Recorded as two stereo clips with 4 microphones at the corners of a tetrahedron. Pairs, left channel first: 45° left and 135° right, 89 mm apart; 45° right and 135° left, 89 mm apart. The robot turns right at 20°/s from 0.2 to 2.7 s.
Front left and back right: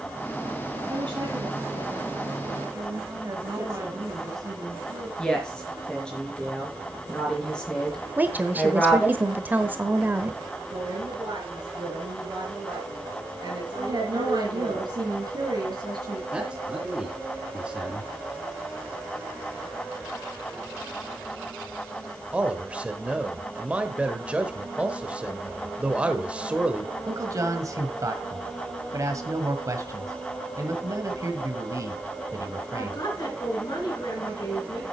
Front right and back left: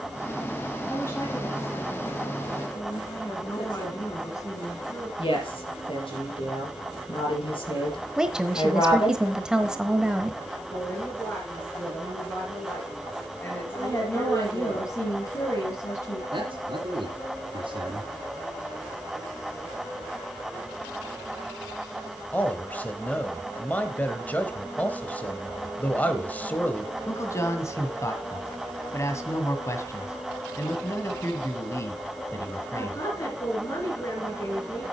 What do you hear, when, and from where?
0.9 s a woman speaking: 115° right, 6 m; by 4.0 s 80° right, 6 m
3.0 s a woman speaking: 90° right, 2.5 m
5.2 s a woman speaking: 35° right, 4.5 m
8.2 s a woman speaking: 160° right, 1.1 m
10.7 s a woman speaking: 110° right, 4.5 m
13.8 s a woman speaking: 100° right, 5.5 m
16.3 s a man speaking: 150° left, 2.5 m
22.3 s a man speaking: 80° right, 1.2 m
27.1 s a man speaking: 95° right, 1.7 m
32.7 s a woman speaking: 5° left, 5 m